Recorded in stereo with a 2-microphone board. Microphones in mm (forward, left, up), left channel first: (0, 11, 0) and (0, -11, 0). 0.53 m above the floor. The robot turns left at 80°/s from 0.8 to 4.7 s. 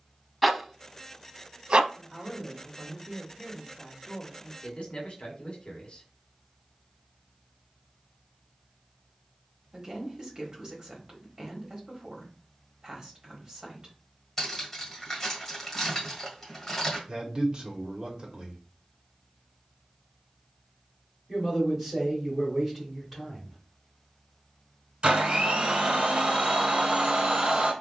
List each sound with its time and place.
0.4 s a zipper: centre (ahead or behind), 0.5 m; by 1.9 s 55° right (ahead or behind), 0.5 m
2.0 s a woman speaking: 5° left (ahead or behind), 1.2 m; by 4.5 s 20° right (ahead or behind), 1.2 m
4.6 s a man speaking: 55° left (ahead or behind), 1.5 m; by 6.1 s 50° left (ahead or behind), 1.5 m
9.7 s a woman speaking: 35° right (ahead or behind), 1.3 m
14.4 s cutlery clinking: 15° left (ahead or behind), 1.5 m
17.1 s a man speaking: 40° right (ahead or behind), 1.2 m
21.3 s a man speaking: 5° right (ahead or behind), 2 m
25.0 s a blender: 55° right (ahead or behind), 1.2 m